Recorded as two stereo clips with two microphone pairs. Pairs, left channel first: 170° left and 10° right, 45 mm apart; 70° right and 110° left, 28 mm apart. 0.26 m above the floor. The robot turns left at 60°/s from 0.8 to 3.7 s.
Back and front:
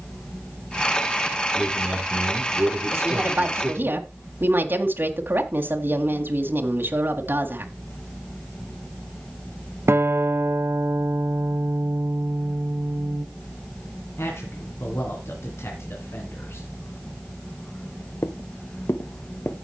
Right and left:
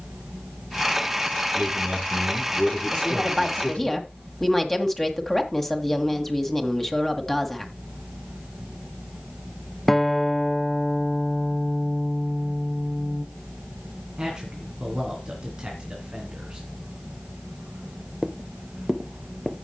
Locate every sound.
1.6 s a man speaking: 80° left, 6.5 m; by 3.9 s 50° right, 6.5 m
2.9 s a woman speaking: 50° left, 1.4 m; by 7.7 s 5° left, 1.4 m
9.9 s a guitar: 10° left, 0.8 m
14.2 s a man speaking: 170° left, 2.5 m
18.2 s footsteps: straight behind, 0.9 m; by 19.6 s 165° right, 1.5 m